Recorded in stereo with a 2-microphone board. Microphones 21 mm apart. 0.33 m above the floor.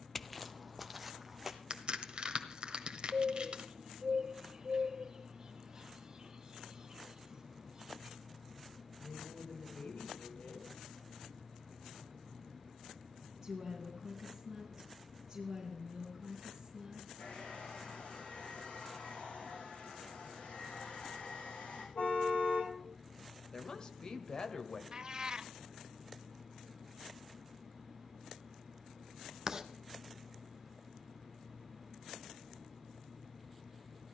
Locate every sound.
0.1 s footsteps: 10° left (ahead or behind), 0.5 m; by 1.6 s 10° right (ahead or behind), 1.3 m
1.7 s a crack: 45° right (ahead or behind), 1.3 m
3.1 s a bird: 30° right (ahead or behind), 1.7 m
9.0 s a woman speaking: 80° left, 7 m
13.4 s a woman speaking: 15° right (ahead or behind), 3 m
17.2 s a hair dryer: 80° left, 4.5 m
21.9 s a car horn: 80° left, 8 m
23.5 s a woman speaking: 35° left (ahead or behind), 1.5 m
24.9 s a cat meowing: 35° right (ahead or behind), 0.5 m
29.5 s writing: 30° right (ahead or behind), 0.9 m